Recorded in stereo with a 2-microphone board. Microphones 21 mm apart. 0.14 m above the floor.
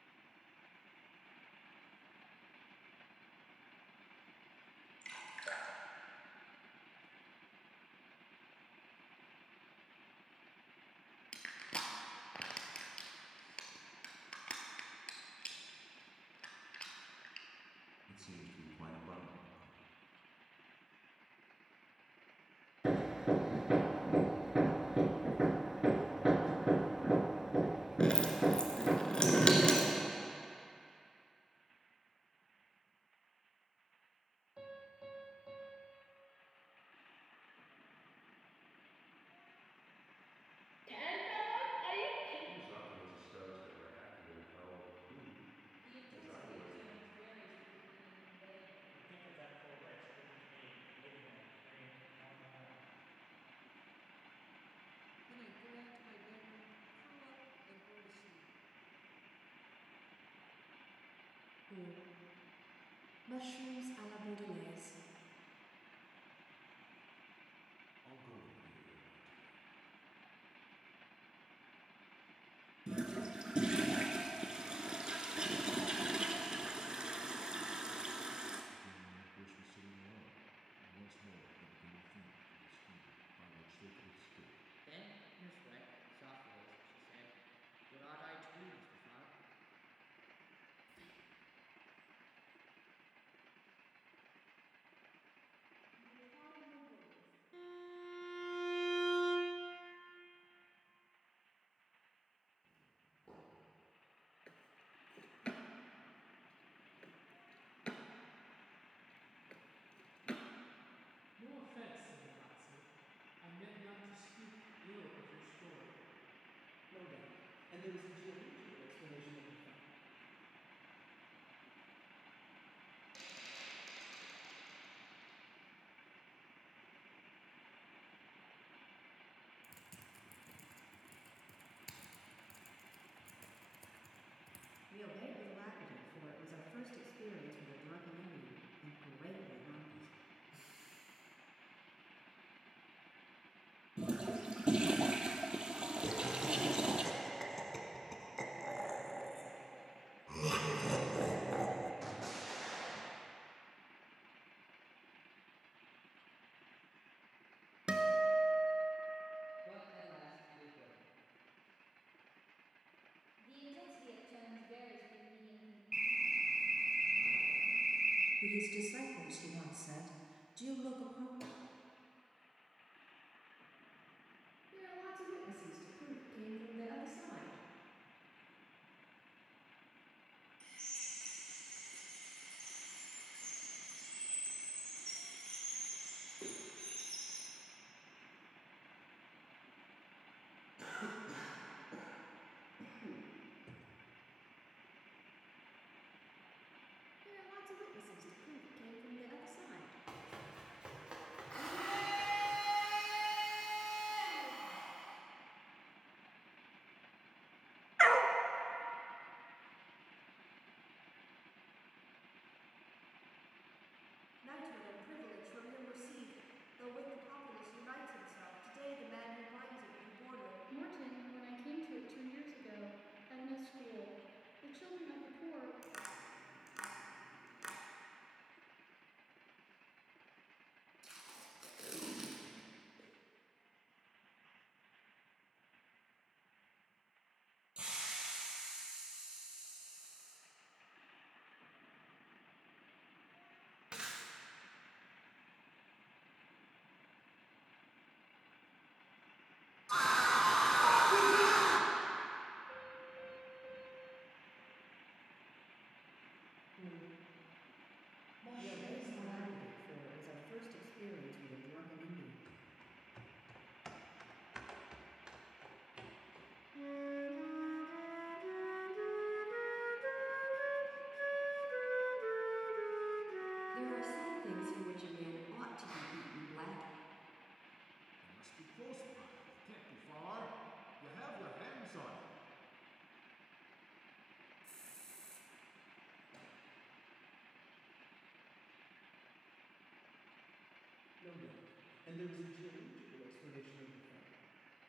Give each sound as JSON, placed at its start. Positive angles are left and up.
{"t": 5.0, "sound": "dripping", "side_deg": 55, "distance_m": 1.4}
{"t": 11.3, "sound": "crushing", "side_deg": 70, "distance_m": 1.1}
{"t": 18.1, "sound": "a man speaking", "side_deg": -35, "distance_m": 1.7}
{"t": 22.8, "sound": "hammering", "side_deg": -25, "distance_m": 0.8}
{"t": 28.0, "sound": "dripping", "side_deg": 45, "distance_m": 1.3}
{"t": 34.6, "sound": "a piano", "side_deg": -50, "distance_m": 2.5}
{"t": 40.9, "sound": "a shout", "side_deg": 60, "distance_m": 3.0}
{"t": 42.5, "sound": "a man speaking", "side_deg": -40, "distance_m": 2.5}
{"t": 45.7, "sound": "a woman speaking", "side_deg": -55, "distance_m": 3.5}
{"t": 48.9, "sound": "a man speaking", "side_deg": -15, "distance_m": 4.0}
{"t": 55.3, "sound": "a woman speaking", "side_deg": 0, "distance_m": 1.3}
{"t": 61.7, "sound": "a woman speaking", "side_deg": -5, "distance_m": 1.4}
{"t": 68.0, "sound": "a man speaking", "side_deg": -20, "distance_m": 3.0}
{"t": 72.9, "sound": "a toilet flushing", "side_deg": -50, "distance_m": 0.9}
{"t": 78.7, "sound": "a man speaking", "side_deg": -15, "distance_m": 1.1}
{"t": 84.9, "sound": "a man speaking", "side_deg": -10, "distance_m": 1.7}
{"t": 90.9, "sound": "whispering", "side_deg": 0, "distance_m": 1.9}
{"t": 96.0, "sound": "a woman speaking", "side_deg": -65, "distance_m": 4.5}
{"t": 97.5, "sound": "a violin", "side_deg": 15, "distance_m": 1.0}
{"t": 102.6, "sound": "a doorbell", "side_deg": 60, "distance_m": 4.0}
{"t": 104.5, "sound": "a drawer", "side_deg": 60, "distance_m": 0.8}
{"t": 111.4, "sound": "a woman speaking", "side_deg": -45, "distance_m": 2.0}
{"t": 116.9, "sound": "a man speaking", "side_deg": -60, "distance_m": 3.0}
{"t": 123.2, "sound": "a rattle", "side_deg": 15, "distance_m": 2.5}
{"t": 129.6, "sound": "typing on a keyboard", "side_deg": 10, "distance_m": 0.9}
{"t": 134.9, "sound": "a woman speaking", "side_deg": 30, "distance_m": 1.7}
{"t": 140.5, "sound": "breathing", "side_deg": -25, "distance_m": 1.7}
{"t": 144.0, "sound": "a toilet flushing", "side_deg": -55, "distance_m": 0.9}
{"t": 146.0, "sound": "laughter", "side_deg": 5, "distance_m": 1.0}
{"t": 152.0, "sound": "an explosion", "side_deg": 5, "distance_m": 1.5}
{"t": 157.9, "sound": "a guitar", "side_deg": -55, "distance_m": 0.9}
{"t": 159.7, "sound": "a man speaking", "side_deg": 25, "distance_m": 2.5}
{"t": 163.4, "sound": "a woman speaking", "side_deg": -65, "distance_m": 4.0}
{"t": 165.9, "sound": "an alarm", "side_deg": -20, "distance_m": 1.5}
{"t": 168.4, "sound": "a woman speaking", "side_deg": -20, "distance_m": 1.8}
{"t": 171.4, "sound": "a microwave", "side_deg": 10, "distance_m": 1.8}
{"t": 174.7, "sound": "a woman speaking", "side_deg": -25, "distance_m": 2.5}
{"t": 180.6, "sound": "a drill", "side_deg": 50, "distance_m": 3.0}
{"t": 186.4, "sound": "footsteps", "side_deg": 45, "distance_m": 3.5}
{"t": 190.8, "sound": "a cough", "side_deg": -40, "distance_m": 2.5}
{"t": 193.7, "sound": "a cupboard door", "side_deg": -20, "distance_m": 1.2}
{"t": 197.2, "sound": "a woman speaking", "side_deg": 20, "distance_m": 2.0}
{"t": 200.1, "sound": "running footsteps", "side_deg": -35, "distance_m": 3.0}
{"t": 201.5, "sound": "a blender", "side_deg": 75, "distance_m": 4.0}
{"t": 208.0, "sound": "a dog barking", "side_deg": 30, "distance_m": 0.6}
{"t": 214.4, "sound": "a woman speaking", "side_deg": -30, "distance_m": 2.0}
{"t": 220.7, "sound": "a woman speaking", "side_deg": 0, "distance_m": 2.0}
{"t": 225.8, "sound": "tapping", "side_deg": -20, "distance_m": 1.3}
{"t": 231.0, "sound": "tape being pulled", "side_deg": -25, "distance_m": 1.6}
{"t": 233.0, "sound": "footsteps", "side_deg": 65, "distance_m": 2.5}
{"t": 237.8, "sound": "a hiss", "side_deg": -70, "distance_m": 3.0}
{"t": 243.9, "sound": "breaking glass", "side_deg": -45, "distance_m": 2.5}
{"t": 249.9, "sound": "a scream", "side_deg": 20, "distance_m": 1.4}
{"t": 252.7, "sound": "a piano", "side_deg": -80, "distance_m": 5.0}
{"t": 256.8, "sound": "a woman speaking", "side_deg": 55, "distance_m": 4.5}
{"t": 258.6, "sound": "a woman speaking", "side_deg": 10, "distance_m": 2.0}
{"t": 262.4, "sound": "running footsteps", "side_deg": 45, "distance_m": 2.0}
{"t": 266.8, "sound": "a flute", "side_deg": 10, "distance_m": 0.8}
{"t": 273.7, "sound": "a woman speaking", "side_deg": -30, "distance_m": 1.7}
{"t": 275.9, "sound": "a clap", "side_deg": 50, "distance_m": 4.5}
{"t": 278.2, "sound": "a man speaking", "side_deg": 25, "distance_m": 1.4}
{"t": 284.6, "sound": "a hiss", "side_deg": 30, "distance_m": 1.2}
{"t": 286.3, "sound": "a microwave", "side_deg": 45, "distance_m": 2.5}
{"t": 291.2, "sound": "a man speaking", "side_deg": 60, "distance_m": 2.5}